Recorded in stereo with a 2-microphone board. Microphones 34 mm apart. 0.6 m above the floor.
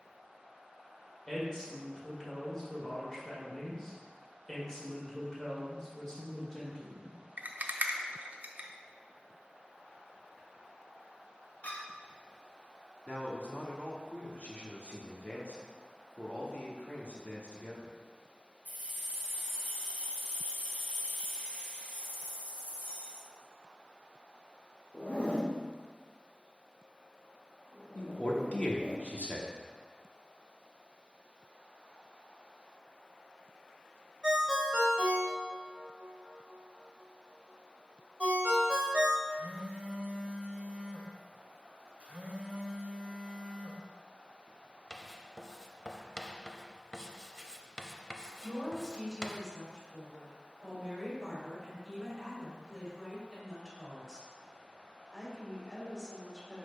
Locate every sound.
1.3 s a woman speaking: 20° left (ahead or behind), 2.5 m
7.4 s a rattle: 65° right (ahead or behind), 0.6 m
11.6 s a clink: 60° left (ahead or behind), 0.9 m
13.1 s a man speaking: 45° left (ahead or behind), 1.2 m
18.6 s keys jangling: 65° left (ahead or behind), 1.8 m
24.9 s a zipper: 40° left (ahead or behind), 1.4 m
27.9 s a man speaking: 45° left (ahead or behind), 1.1 m
34.2 s a ringtone: 30° right (ahead or behind), 1.0 m
39.3 s a phone buzzing: 45° right (ahead or behind), 1.1 m
44.9 s writing: 15° left (ahead or behind), 0.5 m
48.4 s a woman speaking: 15° left (ahead or behind), 3 m
55.1 s a woman speaking: centre (ahead or behind), 2 m